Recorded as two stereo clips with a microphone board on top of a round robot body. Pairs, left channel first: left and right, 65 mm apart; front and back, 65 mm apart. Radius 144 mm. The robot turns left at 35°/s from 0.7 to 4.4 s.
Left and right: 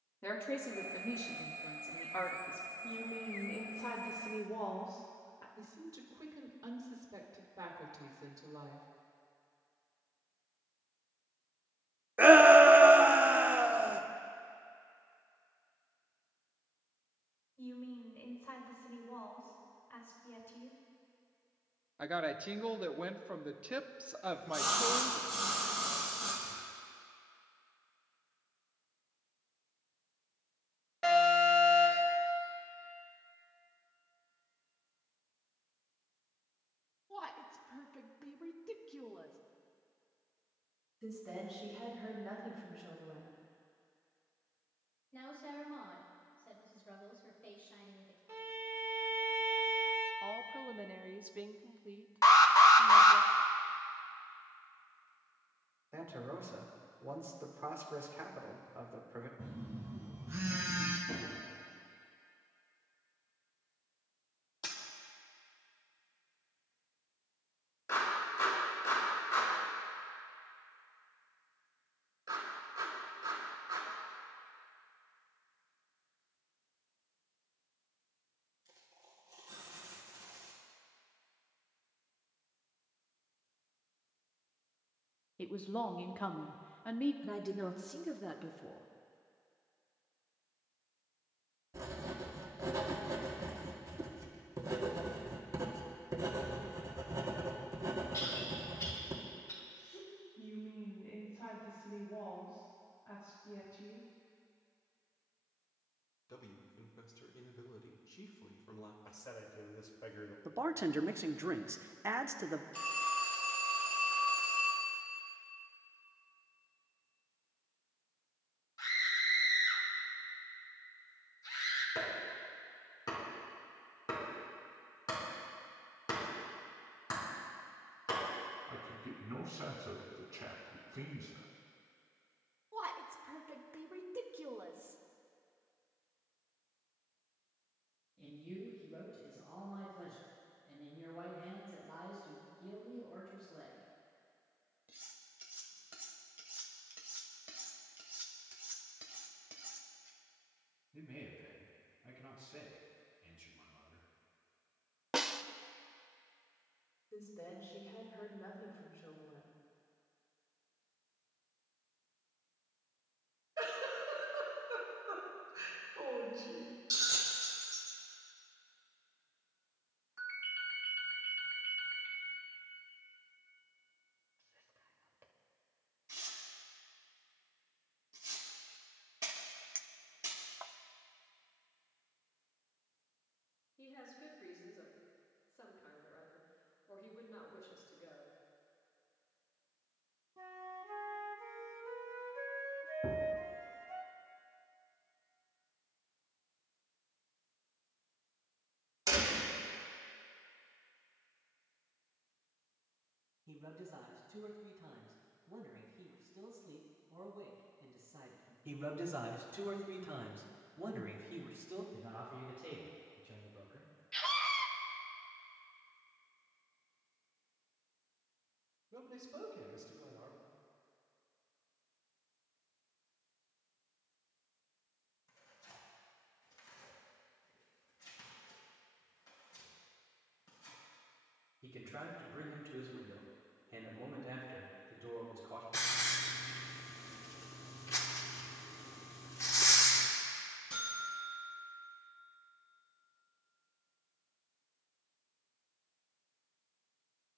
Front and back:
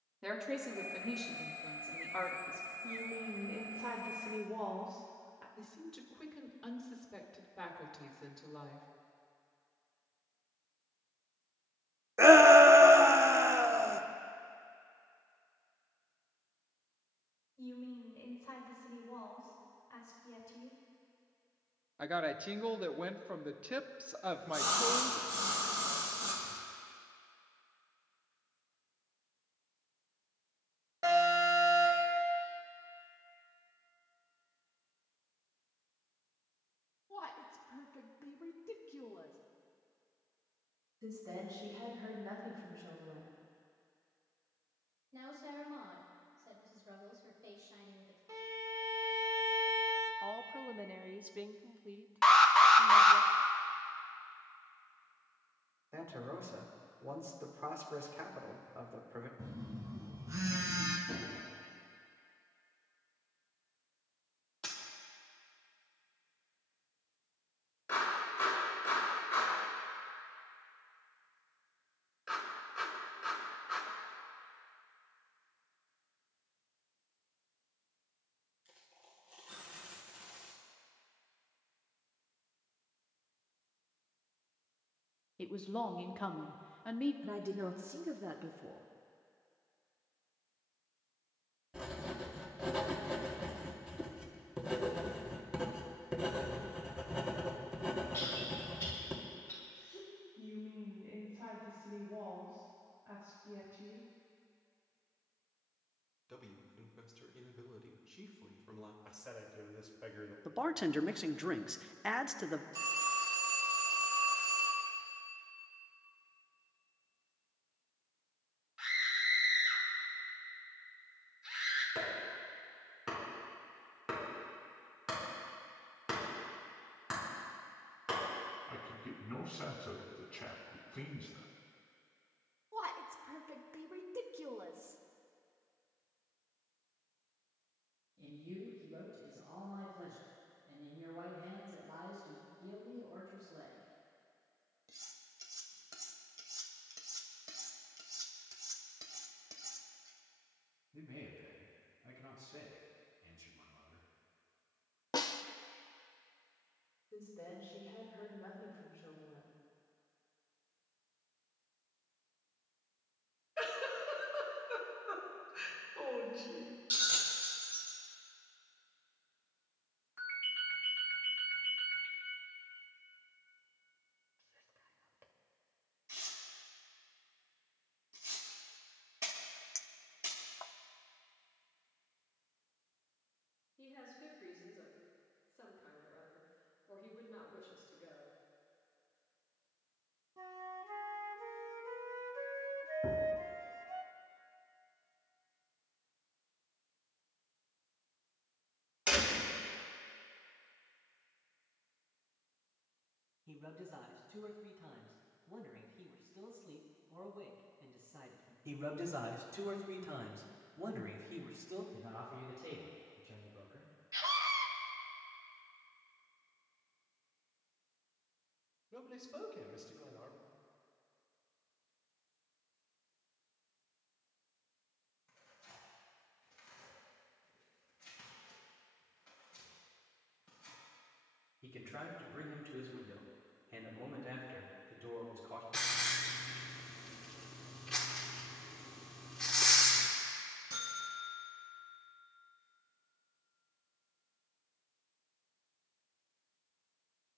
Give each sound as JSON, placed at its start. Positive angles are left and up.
{"t": 0.2, "sound": "a woman speaking", "azimuth_deg": 100, "distance_m": 1.4}
{"t": 2.8, "sound": "a woman speaking", "azimuth_deg": 160, "distance_m": 1.6}
{"t": 5.6, "sound": "a woman speaking", "azimuth_deg": -85, "distance_m": 3.0}
{"t": 12.2, "sound": "a shout", "azimuth_deg": -150, "distance_m": 1.1}
{"t": 17.6, "sound": "a woman speaking", "azimuth_deg": 45, "distance_m": 4.0}
{"t": 22.0, "sound": "a woman speaking", "azimuth_deg": -135, "distance_m": 0.9}
{"t": 24.2, "sound": "a splash", "azimuth_deg": 175, "distance_m": 3.5}
{"t": 31.0, "sound": "an alarm", "azimuth_deg": 170, "distance_m": 4.0}
{"t": 37.1, "sound": "a woman speaking", "azimuth_deg": 10, "distance_m": 1.3}
{"t": 41.0, "sound": "a woman speaking", "azimuth_deg": -175, "distance_m": 6.0}
{"t": 45.1, "sound": "a woman speaking", "azimuth_deg": 155, "distance_m": 4.0}
{"t": 48.3, "sound": "a violin", "azimuth_deg": -145, "distance_m": 0.9}
{"t": 50.2, "sound": "a woman speaking", "azimuth_deg": -135, "distance_m": 0.9}
{"t": 52.2, "sound": "an alarm", "azimuth_deg": 80, "distance_m": 1.4}
{"t": 55.9, "sound": "a man speaking", "azimuth_deg": -140, "distance_m": 2.5}
{"t": 59.4, "sound": "a phone buzzing", "azimuth_deg": -145, "distance_m": 1.8}
{"t": 61.1, "sound": "a squeak", "azimuth_deg": 100, "distance_m": 5.0}
{"t": 64.6, "sound": "a dropped coin", "azimuth_deg": 80, "distance_m": 1.6}
{"t": 67.9, "sound": "a clap", "azimuth_deg": 55, "distance_m": 5.0}
{"t": 72.3, "sound": "a clap", "azimuth_deg": -100, "distance_m": 4.5}
{"t": 78.7, "sound": "a dropped coin", "azimuth_deg": -110, "distance_m": 2.0}
{"t": 85.4, "sound": "a woman speaking", "azimuth_deg": 50, "distance_m": 0.9}
{"t": 87.2, "sound": "a woman speaking", "azimuth_deg": 175, "distance_m": 1.1}
{"t": 91.7, "sound": "writing", "azimuth_deg": -105, "distance_m": 2.5}
{"t": 98.1, "sound": "a cough", "azimuth_deg": 55, "distance_m": 5.0}
{"t": 100.4, "sound": "a woman speaking", "azimuth_deg": 130, "distance_m": 4.5}
{"t": 106.3, "sound": "a man speaking", "azimuth_deg": 95, "distance_m": 1.8}
{"t": 109.0, "sound": "a man speaking", "azimuth_deg": 100, "distance_m": 2.0}
{"t": 110.5, "sound": "a man speaking", "azimuth_deg": -100, "distance_m": 0.9}
{"t": 112.7, "sound": "a phone ringing", "azimuth_deg": 160, "distance_m": 3.5}
{"t": 118.8, "sound": "a scream", "azimuth_deg": 100, "distance_m": 4.0}
{"t": 122.0, "sound": "chopping", "azimuth_deg": 95, "distance_m": 5.0}
{"t": 128.7, "sound": "a man speaking", "azimuth_deg": -75, "distance_m": 3.0}
{"t": 132.7, "sound": "a woman speaking", "azimuth_deg": -140, "distance_m": 1.6}
{"t": 138.2, "sound": "a man speaking", "azimuth_deg": 170, "distance_m": 5.0}
{"t": 144.9, "sound": "cutlery clinking", "azimuth_deg": -155, "distance_m": 1.4}
{"t": 150.9, "sound": "a man speaking", "azimuth_deg": -165, "distance_m": 5.5}
{"t": 155.1, "sound": "a snare drum", "azimuth_deg": -5, "distance_m": 0.7}
{"t": 157.1, "sound": "a woman speaking", "azimuth_deg": 50, "distance_m": 4.0}
{"t": 163.6, "sound": "a giggle", "azimuth_deg": -105, "distance_m": 4.5}
{"t": 166.9, "sound": "a bell", "azimuth_deg": -125, "distance_m": 3.5}
{"t": 170.2, "sound": "a ringtone", "azimuth_deg": -125, "distance_m": 3.0}
{"t": 174.4, "sound": "whispering", "azimuth_deg": -135, "distance_m": 2.0}
{"t": 176.1, "sound": "tearing paper", "azimuth_deg": -135, "distance_m": 3.0}
{"t": 179.8, "sound": "a clink", "azimuth_deg": -35, "distance_m": 0.6}
{"t": 183.8, "sound": "a woman speaking", "azimuth_deg": 55, "distance_m": 4.5}
{"t": 190.4, "sound": "a flute", "azimuth_deg": -140, "distance_m": 0.5}
{"t": 193.0, "sound": "a thud", "azimuth_deg": 85, "distance_m": 2.5}
{"t": 199.1, "sound": "a door slam", "azimuth_deg": -110, "distance_m": 4.0}
{"t": 203.5, "sound": "a man speaking", "azimuth_deg": -125, "distance_m": 5.0}
{"t": 208.7, "sound": "a man speaking", "azimuth_deg": -145, "distance_m": 2.5}
{"t": 211.9, "sound": "a man speaking", "azimuth_deg": -155, "distance_m": 2.5}
{"t": 214.1, "sound": "a scream", "azimuth_deg": 165, "distance_m": 1.5}
{"t": 218.9, "sound": "a man speaking", "azimuth_deg": -100, "distance_m": 4.5}
{"t": 225.3, "sound": "tearing paper", "azimuth_deg": 75, "distance_m": 5.5}
{"t": 231.6, "sound": "a man speaking", "azimuth_deg": -135, "distance_m": 6.0}
{"t": 235.7, "sound": "a hiss", "azimuth_deg": 80, "distance_m": 2.0}
{"t": 240.7, "sound": "a buzzer", "azimuth_deg": 165, "distance_m": 3.5}